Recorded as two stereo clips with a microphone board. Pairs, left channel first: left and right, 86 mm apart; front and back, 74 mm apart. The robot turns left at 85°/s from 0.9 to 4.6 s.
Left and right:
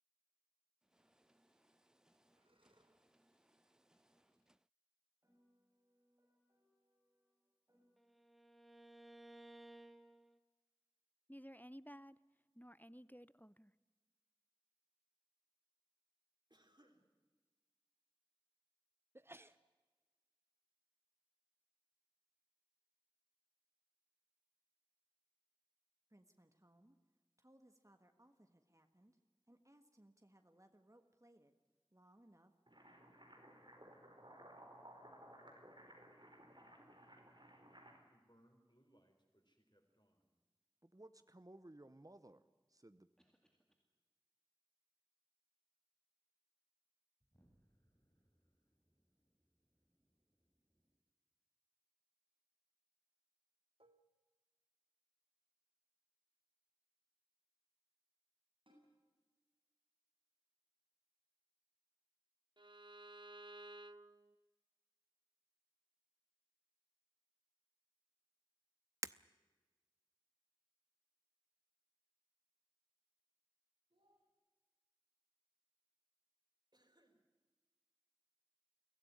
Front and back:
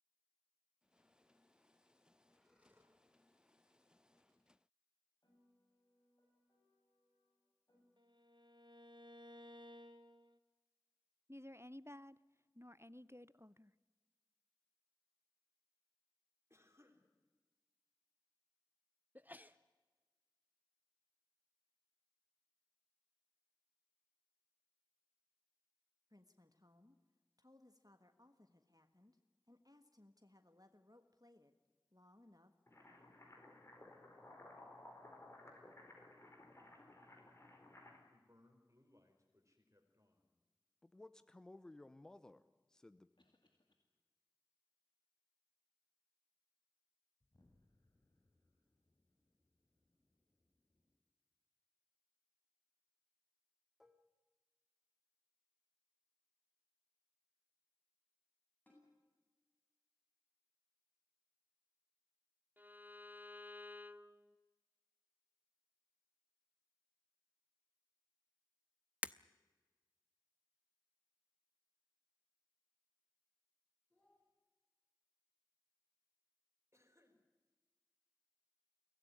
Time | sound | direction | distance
2.4 | breathing | 85° right | 3 m
5.2 | a piano | 35° right | 7.5 m
8.0 | a violin | straight behind | 1.1 m
11.3 | a woman speaking | 150° left | 0.5 m
16.5 | a cough | 125° right | 3.5 m
19.1 | a sneeze | 130° right | 0.6 m
26.1 | a woman speaking | 145° right | 1.5 m
32.7 | boiling | 55° right | 4.5 m
38.1 | a man speaking | 130° left | 4.5 m
40.8 | a man speaking | 80° right | 0.8 m
43.2 | a cough | 10° left | 2 m
47.2 | an explosion | 40° left | 4.5 m
53.8 | dishes clattering | 95° right | 1.5 m
58.7 | a snare drum | 70° right | 9.5 m
62.6 | a violin | 115° right | 0.9 m
69.0 | breaking glass | 115° right | 0.5 m
73.9 | a child speaking | 85° right | 6.5 m
76.7 | a cough | 125° right | 4 m